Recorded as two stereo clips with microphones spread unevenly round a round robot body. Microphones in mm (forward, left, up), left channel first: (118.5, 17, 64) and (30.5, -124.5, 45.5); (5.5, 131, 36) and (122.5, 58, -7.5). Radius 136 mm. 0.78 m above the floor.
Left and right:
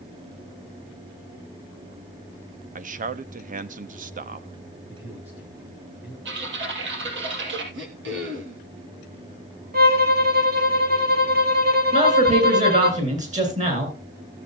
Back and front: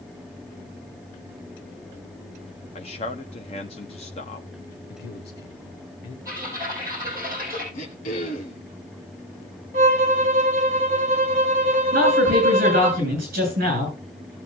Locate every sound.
2.8 s a man speaking: 145° right, 0.9 m
4.9 s a man speaking: 155° left, 3 m
6.2 s typing on a keyboard: 115° right, 4.5 m
7.7 s throat clearing: 165° right, 1.7 m
9.7 s a violin: 95° right, 3 m
11.9 s a man speaking: 75° right, 8.5 m